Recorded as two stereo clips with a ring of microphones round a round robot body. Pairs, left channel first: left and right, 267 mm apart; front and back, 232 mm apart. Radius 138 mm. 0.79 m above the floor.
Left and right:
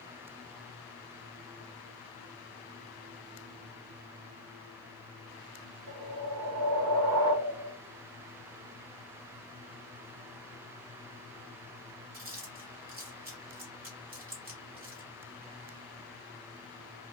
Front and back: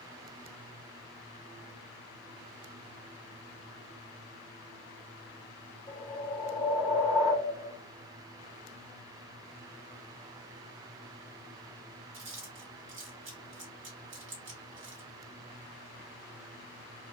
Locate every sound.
5.9 s a whoosh: 105° right, 1.9 m
12.1 s chewing: 145° right, 1.6 m